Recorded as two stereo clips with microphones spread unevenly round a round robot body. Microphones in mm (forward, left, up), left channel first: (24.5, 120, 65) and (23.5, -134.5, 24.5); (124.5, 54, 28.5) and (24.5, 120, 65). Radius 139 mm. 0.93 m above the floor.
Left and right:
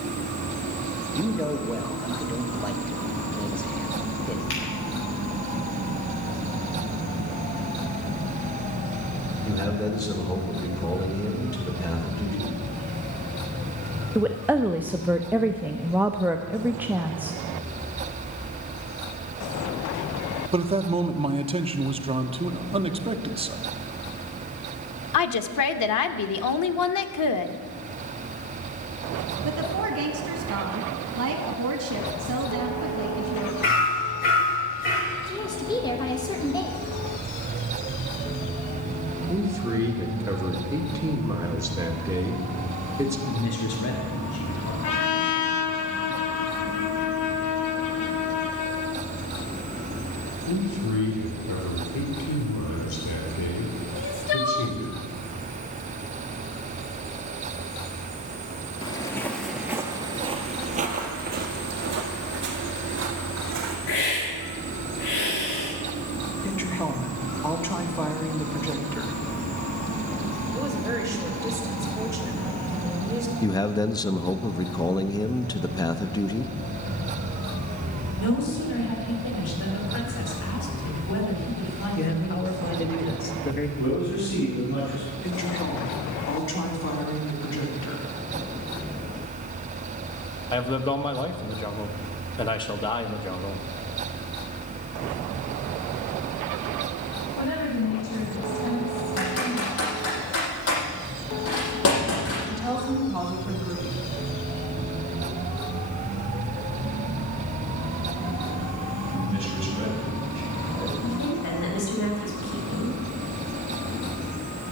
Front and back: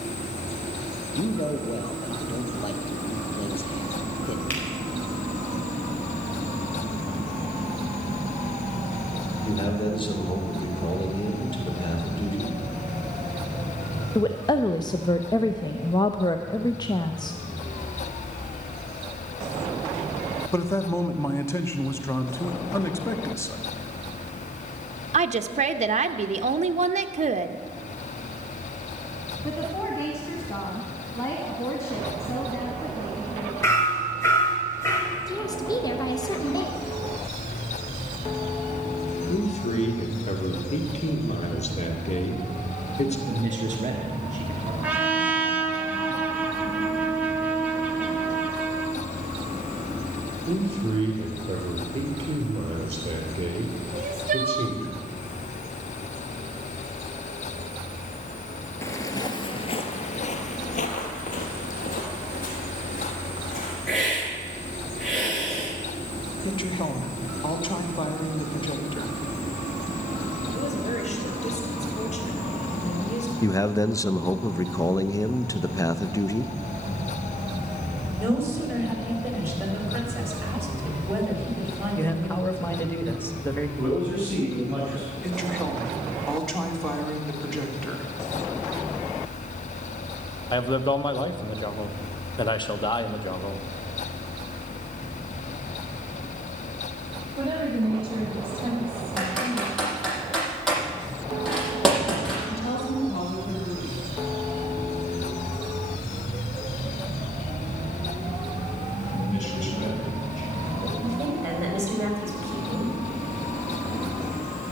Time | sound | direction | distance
1.1 | a man speaking | straight ahead | 1.4 m
4.5 | a finger snap | 40° left | 4.5 m
9.4 | a man speaking | 15° left | 3 m
14.2 | a woman speaking | 15° right | 0.7 m
20.5 | a man speaking | 50° right | 0.9 m
25.1 | a woman speaking | 110° left | 0.7 m
29.4 | a woman speaking | 95° right | 1.7 m
33.6 | hammering | 35° left | 6.5 m
35.3 | a woman speaking | 10° left | 1.1 m
39.3 | a man speaking | 10° right | 2 m
43.3 | a man speaking | 115° left | 1.8 m
44.8 | a trumpet | 70° left | 2.0 m
50.5 | a man speaking | 105° left | 4 m
53.9 | crying | 135° left | 0.8 m
58.8 | footsteps | 45° left | 1.1 m
63.9 | a hiss | 60° left | 8.5 m
66.4 | a woman speaking | 5° left | 1.8 m
70.5 | a woman speaking | 10° right | 3.5 m
73.4 | a man speaking | 10° left | 0.7 m
78.2 | a woman speaking | 75° left | 4.5 m
82.0 | a man speaking | 30° left | 1.8 m
83.8 | a man speaking | 65° left | 7 m
85.2 | a woman speaking | 50° left | 3 m
90.5 | a man speaking | 15° left | 1.2 m
97.4 | a woman speaking | 100° left | 7 m
99.2 | typing on a keyboard | 55° left | 7.5 m
102.5 | a woman speaking | straight ahead | 4 m
109.1 | a man speaking | 20° right | 5.5 m
111.0 | a woman speaking | 80° left | 5.5 m